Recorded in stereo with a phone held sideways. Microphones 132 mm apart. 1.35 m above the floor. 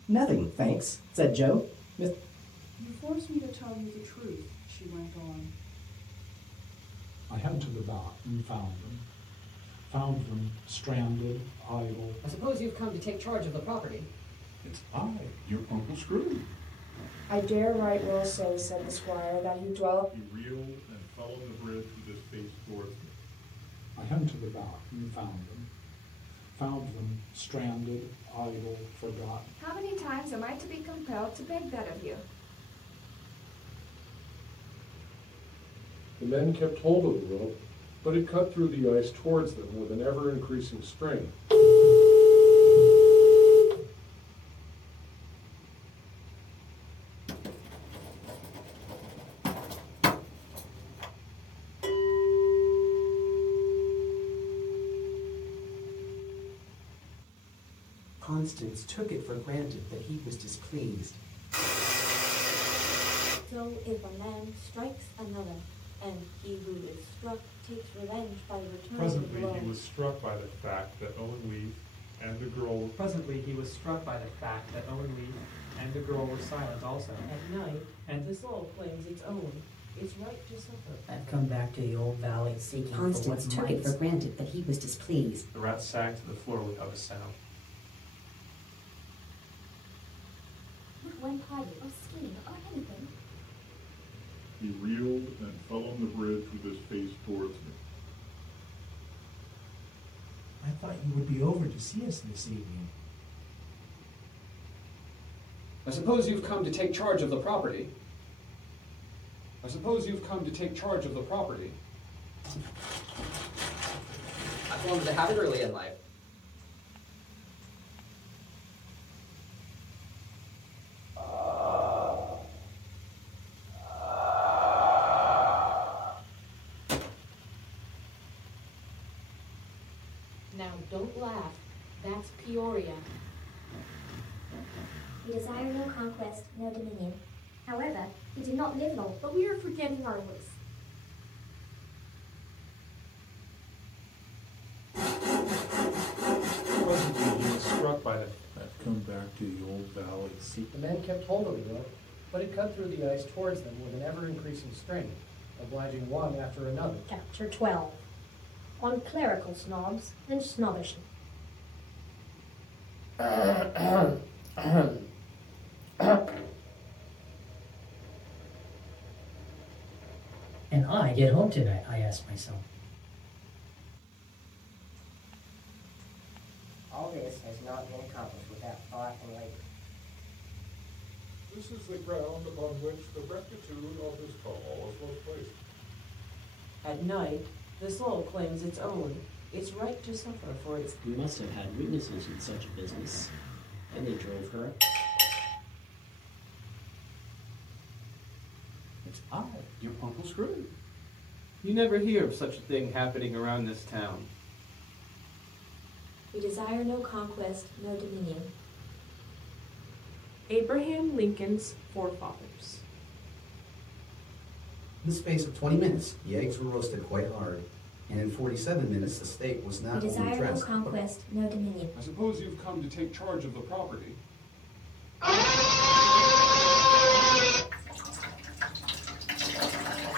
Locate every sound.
0.1 s a man speaking: 35° right (ahead or behind), 0.6 m
2.8 s a woman speaking: 35° right (ahead or behind), 0.9 m
7.3 s a man speaking: 60° right (ahead or behind), 1.2 m
12.2 s a man speaking: 65° right (ahead or behind), 1.0 m
14.6 s a man speaking: 75° right (ahead or behind), 0.6 m
17.3 s a woman speaking: 60° right (ahead or behind), 0.9 m
20.1 s a man speaking: 75° right (ahead or behind), 1.4 m
24.0 s a man speaking: 55° left (ahead or behind), 0.6 m
29.6 s a woman speaking: 5° left (ahead or behind), 0.9 m
36.2 s a man speaking: 15° right (ahead or behind), 0.8 m
41.5 s a phone ringing: 65° right (ahead or behind), 1.1 m
47.3 s writing: 50° right (ahead or behind), 1.9 m
51.8 s a clink: 60° right (ahead or behind), 1.4 m
58.2 s a woman speaking: 30° right (ahead or behind), 1.3 m
61.5 s a buzzer: 5° right (ahead or behind), 1.2 m
63.5 s a woman speaking: 45° right (ahead or behind), 1.3 m
69.0 s a man speaking: 85° right, 0.9 m
73.0 s a man speaking: 20° right (ahead or behind), 1.0 m
77.3 s a woman speaking: 70° right (ahead or behind), 1.2 m
81.1 s a man speaking: 30° right (ahead or behind), 1.1 m
82.9 s a woman speaking: 60° right (ahead or behind), 0.8 m
85.5 s a man speaking: 40° right (ahead or behind), 1.3 m
91.0 s a woman speaking: 30° right (ahead or behind), 1.2 m
94.6 s a man speaking: 45° right (ahead or behind), 0.7 m
100.6 s a man speaking: 70° right (ahead or behind), 1.6 m
105.9 s a man speaking: 45° left (ahead or behind), 0.7 m
109.6 s a man speaking: 50° left (ahead or behind), 0.8 m
112.4 s crumpling: 15° right (ahead or behind), 1.6 m
114.7 s a man speaking: 10° right (ahead or behind), 1.0 m
121.2 s breathing: 65° right (ahead or behind), 1.0 m
126.9 s a gunshot: 55° right (ahead or behind), 0.7 m
130.5 s a woman speaking: 35° right (ahead or behind), 1.1 m
135.2 s a woman speaking: 75° right (ahead or behind), 1.4 m
137.7 s a man speaking: 25° right (ahead or behind), 1.1 m
139.2 s a woman speaking: 65° right (ahead or behind), 0.8 m
144.9 s sawing: 45° right (ahead or behind), 1.6 m
146.8 s a man speaking: 50° left (ahead or behind), 0.6 m
148.6 s a man speaking: 65° right (ahead or behind), 0.6 m
150.7 s a man speaking: 45° right (ahead or behind), 1.2 m
157.1 s a woman speaking: 75° right (ahead or behind), 1.2 m
163.2 s a cough: 30° left (ahead or behind), 0.7 m
166.3 s a dropped coin: 25° left (ahead or behind), 0.8 m
170.7 s a man speaking: 75° right (ahead or behind), 1.4 m
176.9 s a man speaking: 15° right (ahead or behind), 1.3 m
181.5 s a man speaking: 30° right (ahead or behind), 1.1 m
186.8 s a woman speaking: 35° right (ahead or behind), 1.2 m
191.0 s a man speaking: 60° right (ahead or behind), 0.7 m
194.8 s a bell: 85° left, 0.5 m
199.1 s a man speaking: 45° right (ahead or behind), 0.6 m
201.6 s a man speaking: 20° right (ahead or behind), 0.6 m
206.3 s a woman speaking: 40° right (ahead or behind), 0.9 m
210.5 s a woman speaking: 5° right (ahead or behind), 0.6 m
215.0 s a man speaking: 65° right (ahead or behind), 1.3 m
219.9 s a woman speaking: 80° right, 0.8 m
221.9 s a man speaking: 35° right (ahead or behind), 0.7 m
225.2 s a scream: 5° left (ahead or behind), 1.3 m
227.7 s dripping: 20° right (ahead or behind), 1.5 m